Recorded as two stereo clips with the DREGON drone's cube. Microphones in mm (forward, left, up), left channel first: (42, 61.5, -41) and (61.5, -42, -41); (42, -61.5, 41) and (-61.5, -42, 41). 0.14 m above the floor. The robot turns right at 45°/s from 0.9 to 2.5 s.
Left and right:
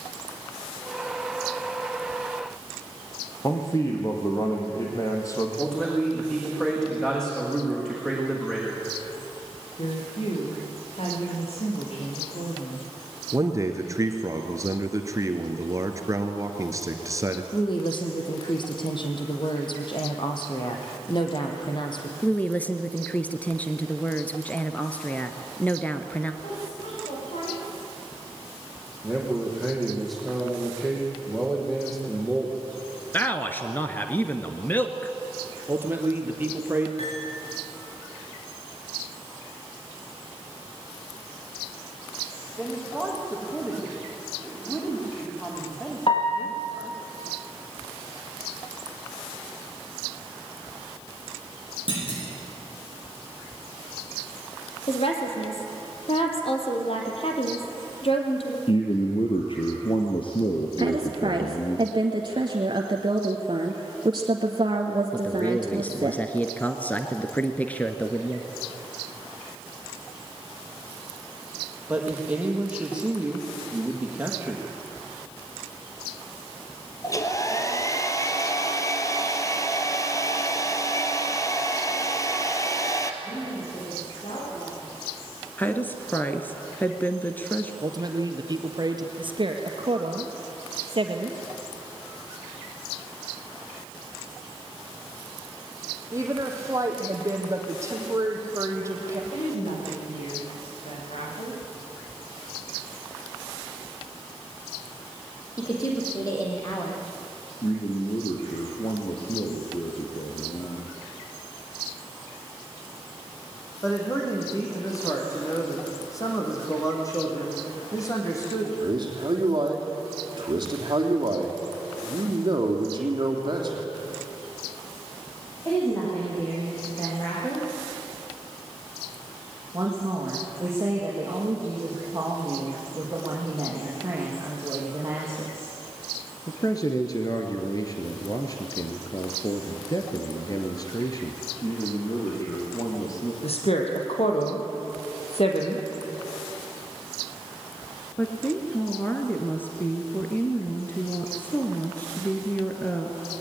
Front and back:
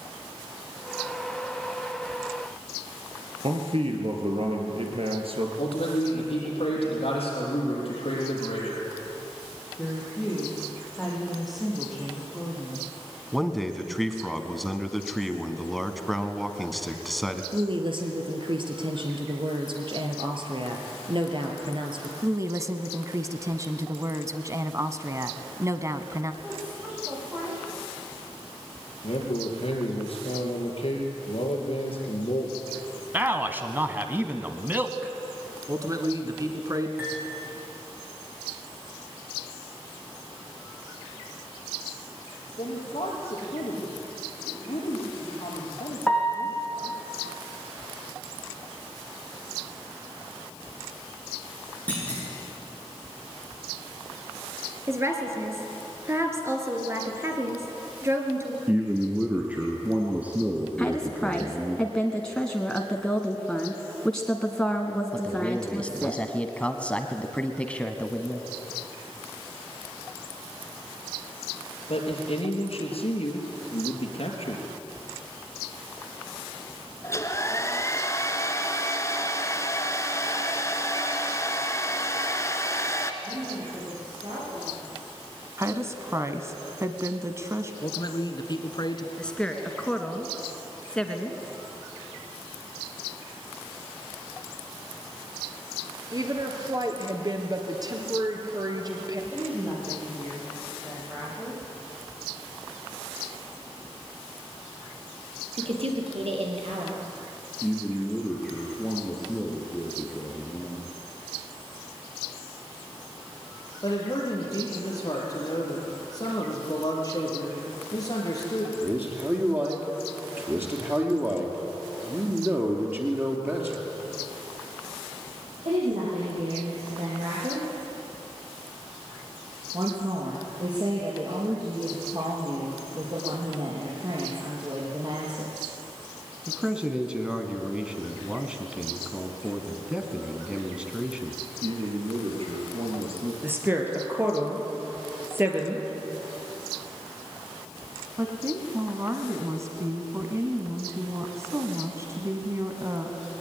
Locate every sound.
3.4 s a man speaking: 155° left, 3 m
5.6 s a man speaking: 15° left, 7 m
9.8 s a woman speaking: 80° left, 6 m
13.3 s a man speaking: 100° right, 1.7 m
17.5 s a woman speaking: 135° left, 3 m
22.2 s a woman speaking: 160° left, 1.2 m
26.4 s a woman speaking: 95° left, 9.5 m
29.0 s a man speaking: 10° left, 4.5 m
33.1 s a man speaking: 135° left, 1.3 m
35.7 s a man speaking: 145° right, 2 m
37.0 s cutlery clinking: 100° left, 8 m
42.6 s a woman speaking: 20° left, 9 m
46.1 s a piano: 70° left, 6 m
51.9 s a clunk: 65° left, 8.5 m
54.9 s a woman speaking: 110° left, 3 m
58.7 s a man speaking: 95° left, 2 m
60.8 s a woman speaking: 90° right, 1.5 m
65.1 s a man speaking: 50° left, 1.3 m
71.9 s a woman speaking: 5° right, 3.5 m
77.0 s a hair dryer: 45° left, 1.4 m
83.2 s a woman speaking: 130° left, 9.5 m
85.6 s a woman speaking: 150° left, 1.4 m
87.8 s a man speaking: 45° right, 1.9 m
89.2 s a woman speaking: 90° right, 2.5 m
96.1 s a woman speaking: 140° right, 3 m
99.3 s a woman speaking: 100° left, 7.5 m
105.6 s a woman speaking: 155° left, 4.5 m
107.6 s a man speaking: 75° left, 3 m
113.8 s a man speaking: 40° left, 5.5 m
118.8 s a man speaking: 120° right, 3.5 m
125.7 s a woman speaking: 165° left, 6 m
129.7 s a woman speaking: 145° right, 4.5 m
136.5 s a man speaking: 95° left, 2 m
141.6 s a man speaking: 155° left, 4 m
143.4 s a woman speaking: 100° left, 3.5 m
148.2 s a woman speaking: 150° left, 1.8 m